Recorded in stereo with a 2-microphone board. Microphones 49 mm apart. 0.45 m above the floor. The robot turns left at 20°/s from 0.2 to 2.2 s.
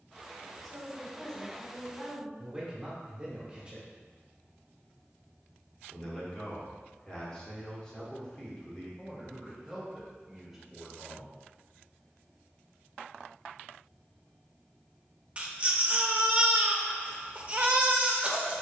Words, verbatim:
wake him up and then you'll catch it. When they let go, Pat sailed several feet with the owner who could help it, mused poor Tom.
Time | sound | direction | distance
0.6 | a woman speaking | straight behind | 1.1 m
2.4 | a man speaking | 20° right (ahead or behind) | 1.1 m
5.9 | a man speaking | 20° left (ahead or behind) | 0.9 m
9.0 | a man speaking | centre (ahead or behind) | 1.2 m
15.4 | a baby crying | 30° right (ahead or behind) | 0.5 m